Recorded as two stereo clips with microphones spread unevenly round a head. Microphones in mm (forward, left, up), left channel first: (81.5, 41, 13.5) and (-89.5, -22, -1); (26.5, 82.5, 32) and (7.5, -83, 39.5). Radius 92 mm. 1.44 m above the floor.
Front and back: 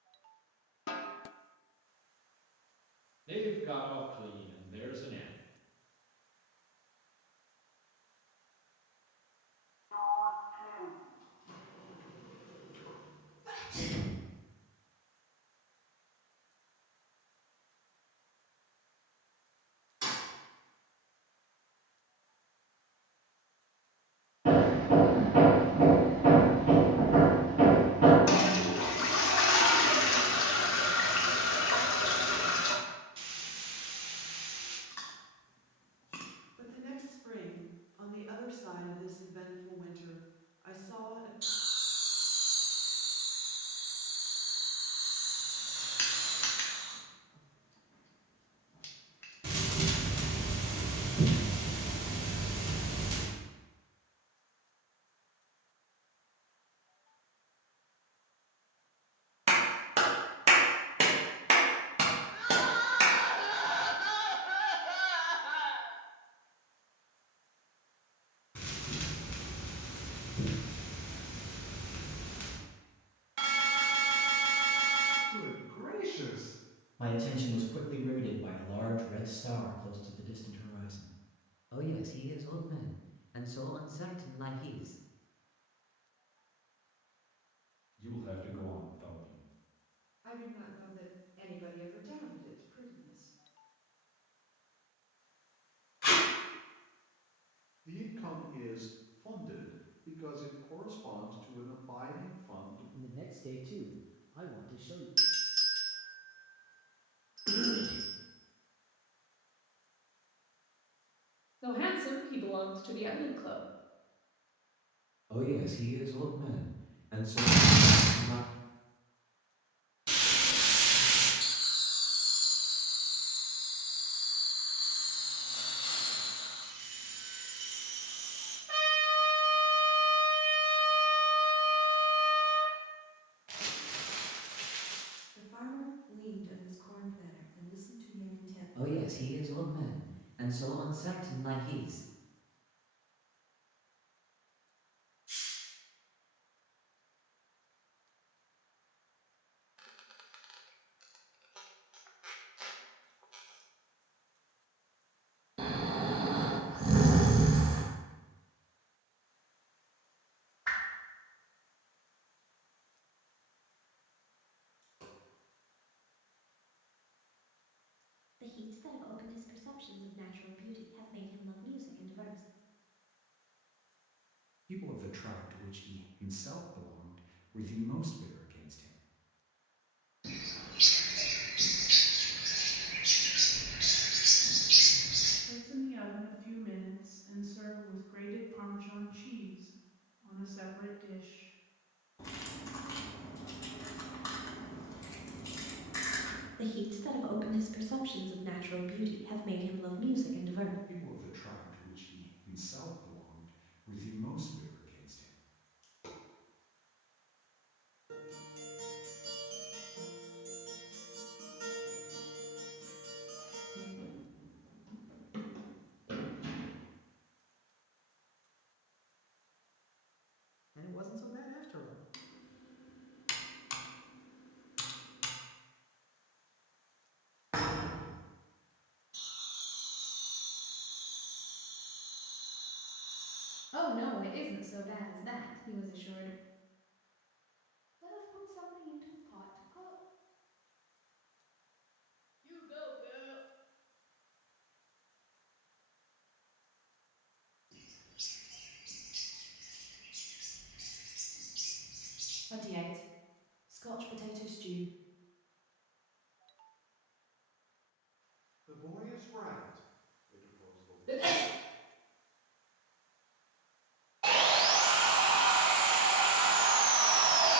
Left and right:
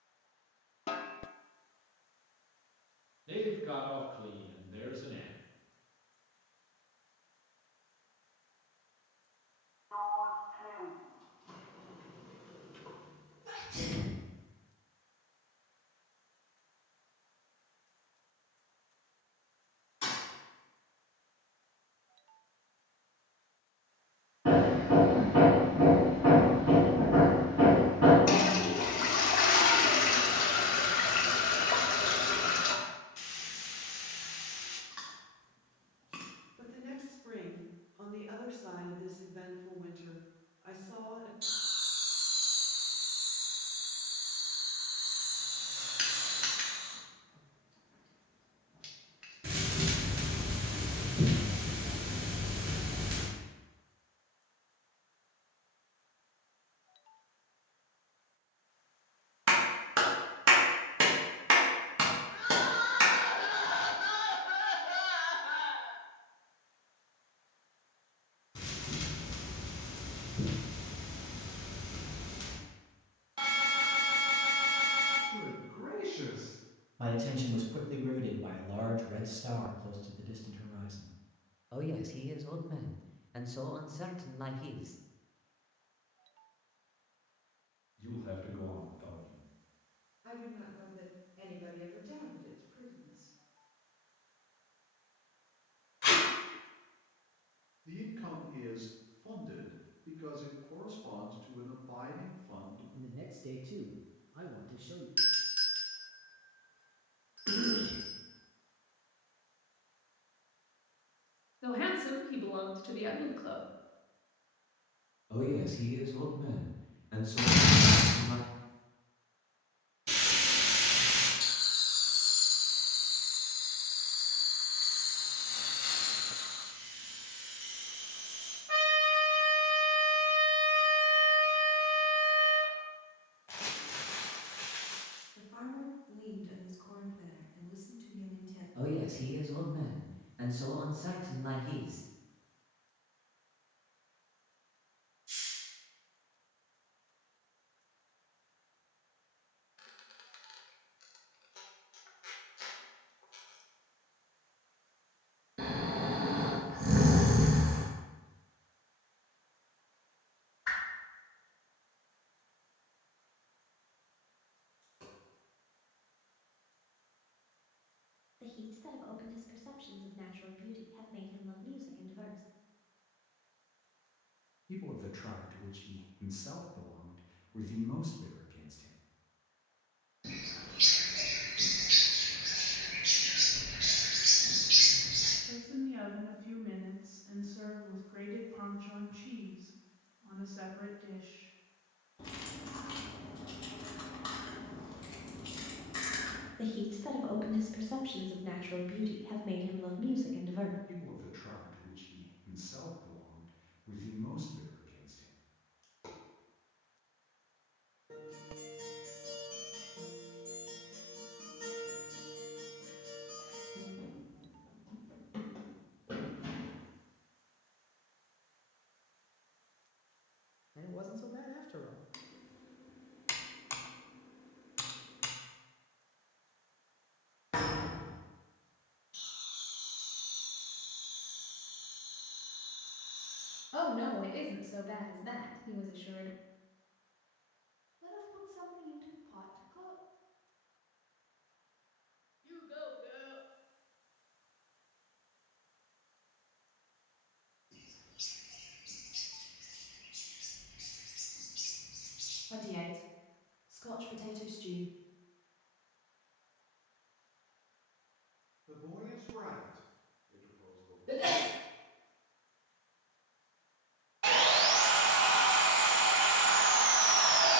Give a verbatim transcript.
But the next spring, on the other side of this eventful winter, I saw a Good gracious! My attention was quickly riveted by a large red star close to the distant horizon. Oh yes, he is old man, and so uncertain life is. You will have to go on without me. I did not know that anybody ever doubted its prettiness. The income is funded because it corresponds to an abiding fund. And the next day, too, I want to show you. Though handsome, he belongs to the Ugly Club. Oh yes, he is old man, and so uncertain life. The farmer leaned on his corn planter and listened to him intently. Oh yes, he is old man, and so uncertain life is. The heats that have opened his perceptions of natural beauty have made him love music and verse. People of the tribe to which he himself belonged were the most bitter against him. Place in the oven a few minutes and serve with grated Parmesan cheese on a separate dish. The heats that have opened his perceptions of natural beauty have made him love music and verse. People of the tribe to which he himself belonged were the most bitter against him. And it wasn't so bad after all. Oh no, it isn't so bad as that, he was assured. Let us put something into the pot to cook. You go, girl. twenty-eight. Scotch potato stew. The boy is right, interposed the woman.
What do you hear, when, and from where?
0.9 s a snare drum: 35° left, 0.6 m
3.3 s a man speaking: 110° right, 1.3 m
9.9 s a sliding door: 5° right, 0.5 m
13.4 s a sneeze: 70° right, 2 m
20.0 s a thud: 135° left, 2.0 m
24.4 s hammering: 110° right, 1.5 m
28.3 s a toilet flushing: 40° left, 0.6 m
33.2 s frying: 135° left, 0.7 m
34.9 s chewing: 25° right, 0.6 m
36.6 s a woman speaking: 150° right, 1.3 m
41.4 s laughter: 130° right, 1.7 m
46.0 s crushing: 25° right, 0.7 m
49.4 s a thud: 95° right, 1.3 m
59.5 s a clap: 100° right, 0.9 m
62.3 s crying: 110° left, 0.6 m
68.5 s a thud: 70° left, 1.4 m
73.4 s an alarm: 160° right, 0.8 m
75.3 s a man speaking: 120° right, 1.5 m
77.0 s a man speaking: 45° right, 1.0 m
81.7 s a man speaking: 5° right, 0.7 m
88.0 s a man speaking: 85° left, 1.6 m
90.2 s a woman speaking: 130° right, 1.7 m
96.0 s tape being pulled: 60° left, 1.0 m
97.8 s a man speaking: 80° right, 1.5 m
102.9 s a man speaking: 100° right, 0.5 m
105.2 s a doorbell: 170° right, 0.8 m
107.5 s a cough: 80° right, 0.6 m
111.6 s a woman speaking: 85° left, 1.0 m
115.3 s a man speaking: 120° left, 1.9 m
117.4 s a drill: 125° left, 0.7 m
120.1 s frying: 100° right, 1.0 m
121.4 s laughter: 85° left, 0.6 m
126.6 s keys jangling: 165° left, 1.2 m
128.7 s a trumpet: 105° right, 2 m
133.5 s crumpling: 160° left, 0.8 m
135.3 s a woman speaking: 85° left, 1.9 m
138.8 s a man speaking: 120° right, 2 m
145.3 s a hiss: 80° right, 1.8 m
149.8 s a squeak: 115° left, 0.5 m
155.6 s snoring: 100° right, 0.6 m
160.7 s a whoosh: 100° left, 2 m
164.8 s a dropped coin: 110° right, 1.4 m
168.4 s a woman speaking: 175° left, 1.0 m
174.7 s a man speaking: 155° left, 1.0 m
180.2 s a bird: 130° right, 1.7 m
185.5 s a woman speaking: 110° right, 1.5 m
192.2 s cutlery clinking: 50° left, 0.6 m
196.6 s a woman speaking: 170° left, 1.0 m
200.9 s a man speaking: 85° left, 2.0 m
205.8 s a dropped coin: 20° left, 0.9 m
208.1 s a guitar: 160° right, 1.3 m
214.0 s running footsteps: 120° left, 1.8 m; by 216.9 s 150° right, 2 m
220.8 s a man speaking: 20° left, 0.6 m
222.1 s typing on a keyboard: 10° left, 0.5 m
227.5 s a thud: 125° left, 1.0 m
229.1 s laughter: 125° left, 1.3 m
233.7 s a woman speaking: 70° left, 1.6 m
238.0 s a woman speaking: 85° right, 1.5 m
242.4 s a child speaking: 65° left, 1.0 m
247.7 s a bird: 140° left, 1.8 m
252.5 s a woman speaking: 145° left, 1.5 m
258.7 s a man speaking: 80° right, 1.6 m
261.1 s a sneeze: 130° right, 1.7 m
264.2 s sawing: 95° right, 0.5 m